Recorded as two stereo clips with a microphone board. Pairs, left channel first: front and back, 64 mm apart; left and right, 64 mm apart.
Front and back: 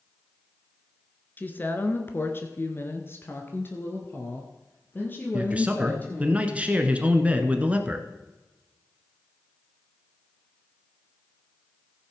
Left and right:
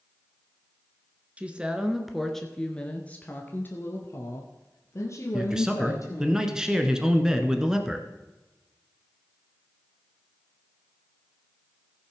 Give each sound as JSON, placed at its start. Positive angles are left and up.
{"t": 1.4, "sound": "a woman speaking", "azimuth_deg": -40, "distance_m": 1.3}
{"t": 5.3, "sound": "a man speaking", "azimuth_deg": -155, "distance_m": 1.1}